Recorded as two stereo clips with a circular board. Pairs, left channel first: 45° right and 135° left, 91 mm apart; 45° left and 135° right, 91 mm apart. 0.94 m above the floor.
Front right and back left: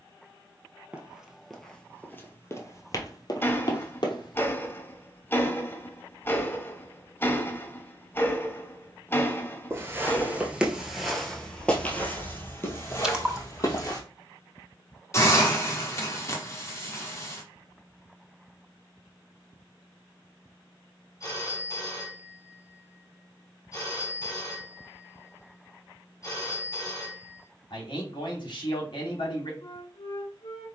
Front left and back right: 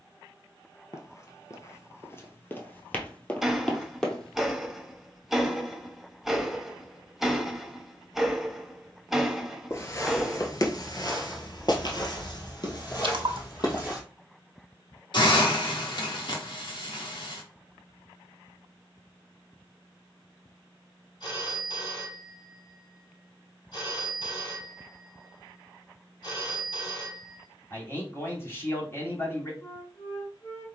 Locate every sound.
0.9 s running footsteps: 65° left, 1.1 m; by 4.4 s 40° right, 1.8 m
3.4 s ticking: 55° right, 0.8 m
9.7 s footsteps: 90° left, 1.2 m; by 14.0 s straight ahead, 2 m
13.0 s a splash: 145° right, 0.6 m
15.1 s a hiss: 10° left, 1.4 m
21.2 s a phone ringing: 10° left, 3 m
27.7 s a man speaking: 20° right, 2.5 m
29.6 s a flute: 10° right, 2 m